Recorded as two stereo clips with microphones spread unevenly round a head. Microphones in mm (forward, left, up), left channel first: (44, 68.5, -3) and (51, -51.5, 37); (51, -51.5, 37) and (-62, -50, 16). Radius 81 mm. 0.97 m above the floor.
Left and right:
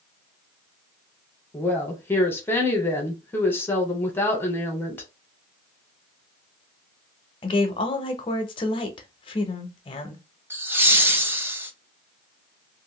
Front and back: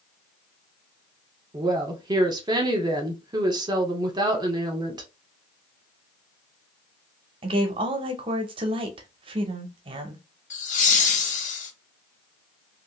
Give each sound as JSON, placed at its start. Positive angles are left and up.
{"t": 1.5, "sound": "a woman speaking", "azimuth_deg": 145, "distance_m": 0.8}
{"t": 7.4, "sound": "a woman speaking", "azimuth_deg": 135, "distance_m": 0.6}
{"t": 10.5, "sound": "laughter", "azimuth_deg": -5, "distance_m": 1.0}